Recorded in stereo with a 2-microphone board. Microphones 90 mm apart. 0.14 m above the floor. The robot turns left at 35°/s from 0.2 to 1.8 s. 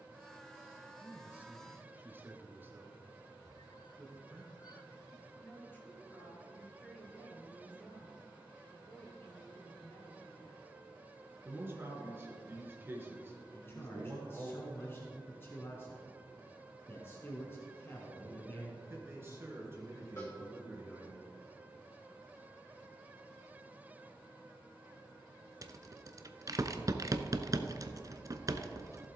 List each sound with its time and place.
1.0 s a man speaking: 10° right (ahead or behind), 1.3 m; by 4.4 s 25° right (ahead or behind), 1.3 m
3.4 s a squeak: 45° left (ahead or behind), 0.6 m
5.3 s a woman speaking: 20° left (ahead or behind), 2.5 m
11.4 s a man speaking: 25° right (ahead or behind), 2 m
13.5 s a man speaking: 25° left (ahead or behind), 1.5 m
18.8 s a man speaking: 30° right (ahead or behind), 2.5 m
20.2 s a cowbell: 30° left (ahead or behind), 2.5 m
25.6 s a rattle: 40° right (ahead or behind), 0.6 m